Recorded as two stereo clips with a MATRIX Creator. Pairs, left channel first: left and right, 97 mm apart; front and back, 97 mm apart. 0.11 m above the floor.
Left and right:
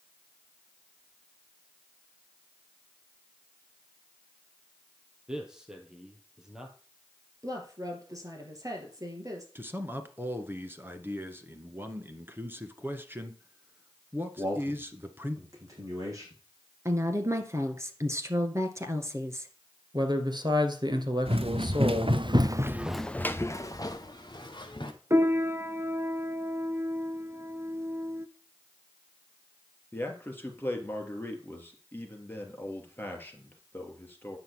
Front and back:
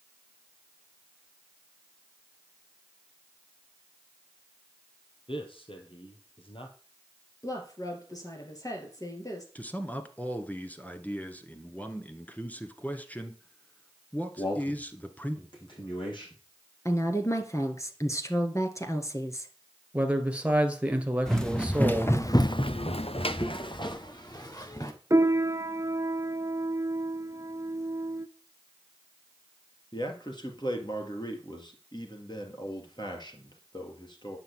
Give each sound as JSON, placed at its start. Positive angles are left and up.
{"t": 5.3, "sound": "a man speaking", "azimuth_deg": -5, "distance_m": 2.5}
{"t": 7.4, "sound": "a woman speaking", "azimuth_deg": -45, "distance_m": 3.0}
{"t": 9.6, "sound": "a man speaking", "azimuth_deg": -55, "distance_m": 1.4}
{"t": 14.4, "sound": "a man speaking", "azimuth_deg": -35, "distance_m": 7.5}
{"t": 16.9, "sound": "a woman speaking", "azimuth_deg": -45, "distance_m": 1.9}
{"t": 19.9, "sound": "a man speaking", "azimuth_deg": -105, "distance_m": 1.9}
{"t": 21.2, "sound": "running footsteps", "azimuth_deg": -85, "distance_m": 1.9}
{"t": 25.1, "sound": "a piano", "azimuth_deg": -135, "distance_m": 0.9}
{"t": 29.9, "sound": "a man speaking", "azimuth_deg": 25, "distance_m": 2.5}